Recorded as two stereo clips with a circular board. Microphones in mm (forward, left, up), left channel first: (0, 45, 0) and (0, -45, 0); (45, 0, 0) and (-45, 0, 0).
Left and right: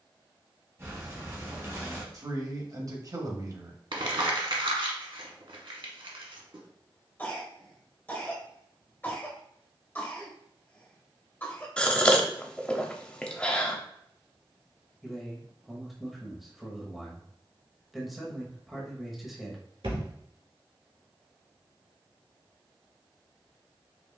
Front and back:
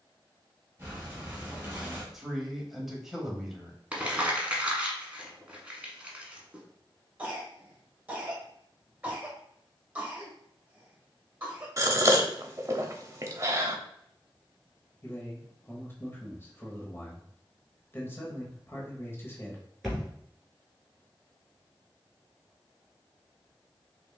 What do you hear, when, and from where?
0.8 s breathing: 125° right, 1.6 m
2.1 s a man speaking: 95° right, 1.1 m
3.9 s crumpling: 105° right, 1.1 m
7.2 s a cough: 130° left, 1.5 m
11.8 s a gasp: 160° left, 0.6 m
15.0 s a man speaking: straight ahead, 1.0 m
19.8 s a thud: 90° right, 2.0 m